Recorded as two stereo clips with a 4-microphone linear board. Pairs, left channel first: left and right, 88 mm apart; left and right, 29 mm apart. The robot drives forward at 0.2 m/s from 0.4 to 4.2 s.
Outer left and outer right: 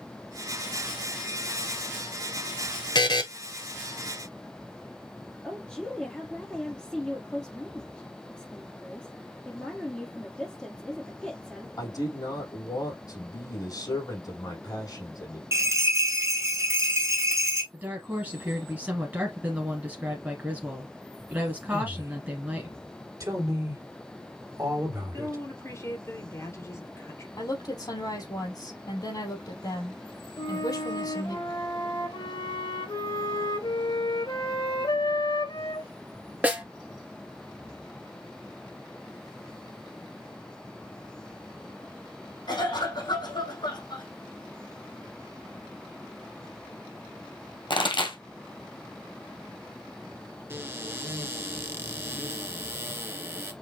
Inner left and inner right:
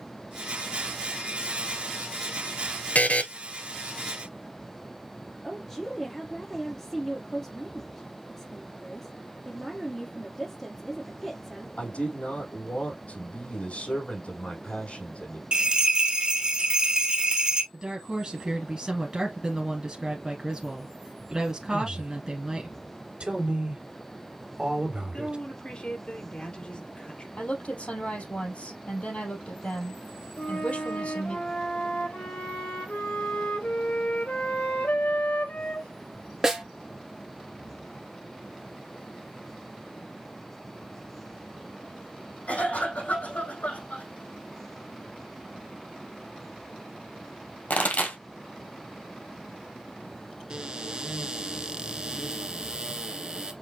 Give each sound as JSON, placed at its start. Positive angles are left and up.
{"t": 3.0, "sound": "a buzzer", "side_deg": 60, "distance_m": 0.6}
{"t": 5.4, "sound": "a woman speaking", "side_deg": 15, "distance_m": 1.8}
{"t": 11.8, "sound": "a man speaking", "side_deg": 50, "distance_m": 3.5}
{"t": 15.5, "sound": "a bell", "side_deg": -35, "distance_m": 1.0}
{"t": 17.7, "sound": "a woman speaking", "side_deg": -20, "distance_m": 1.6}
{"t": 21.7, "sound": "a man speaking", "side_deg": -45, "distance_m": 3.0}
{"t": 25.1, "sound": "a woman speaking", "side_deg": 35, "distance_m": 2.0}
{"t": 27.4, "sound": "a woman speaking", "side_deg": 50, "distance_m": 3.5}
{"t": 30.4, "sound": "a flute", "side_deg": 70, "distance_m": 3.0}
{"t": 36.4, "sound": "a snare drum", "side_deg": -20, "distance_m": 1.4}
{"t": 42.5, "sound": "a cough", "side_deg": 60, "distance_m": 5.0}
{"t": 47.7, "sound": "a pop", "side_deg": 70, "distance_m": 1.9}
{"t": 50.5, "sound": "a cupboard door", "side_deg": -30, "distance_m": 1.3}